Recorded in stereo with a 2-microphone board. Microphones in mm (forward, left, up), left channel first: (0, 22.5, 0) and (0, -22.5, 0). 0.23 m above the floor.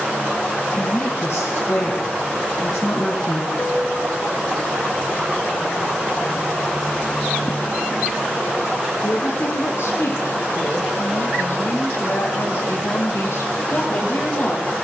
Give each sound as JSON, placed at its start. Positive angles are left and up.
{"t": 0.8, "sound": "a woman speaking", "side_deg": 60, "distance_m": 9.5}
{"t": 3.6, "sound": "a piano", "side_deg": 60, "distance_m": 3.5}
{"t": 9.0, "sound": "a woman speaking", "side_deg": 75, "distance_m": 6.5}
{"t": 13.7, "sound": "a woman speaking", "side_deg": 50, "distance_m": 6.5}